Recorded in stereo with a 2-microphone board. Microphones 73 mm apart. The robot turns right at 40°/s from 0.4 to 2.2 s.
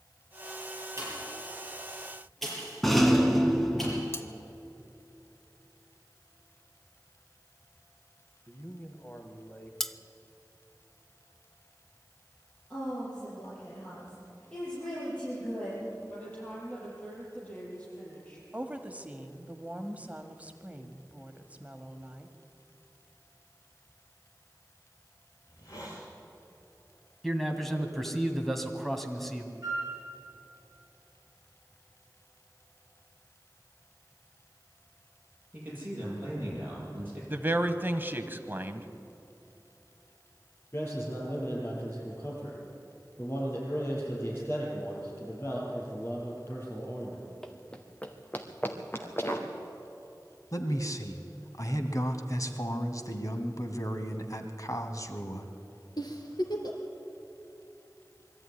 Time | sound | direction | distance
1.0 | a pop | 45° right (ahead or behind) | 7 m
2.8 | a rattle | centre (ahead or behind) | 1.7 m
4.1 | cutlery clinking | 35° left (ahead or behind) | 0.9 m
8.5 | a man speaking | 25° left (ahead or behind) | 1.6 m
9.8 | cutlery clinking | 5° left (ahead or behind) | 0.5 m
12.7 | a woman speaking | 15° left (ahead or behind) | 8 m
16.1 | a woman speaking | 20° left (ahead or behind) | 7 m
18.5 | a woman speaking | 20° right (ahead or behind) | 1.4 m
25.4 | a hiss | 50° left (ahead or behind) | 7.5 m
27.2 | a man speaking | 5° left (ahead or behind) | 1.9 m
29.6 | a flute | 50° right (ahead or behind) | 5.5 m
35.5 | a man speaking | 25° right (ahead or behind) | 8.5 m
37.3 | a woman speaking | 30° right (ahead or behind) | 1.1 m
40.7 | a man speaking | 35° left (ahead or behind) | 6.5 m
47.4 | running footsteps | 5° left (ahead or behind) | 1.2 m
50.5 | a man speaking | 50° left (ahead or behind) | 1.6 m
56.0 | a giggle | 65° left (ahead or behind) | 2.5 m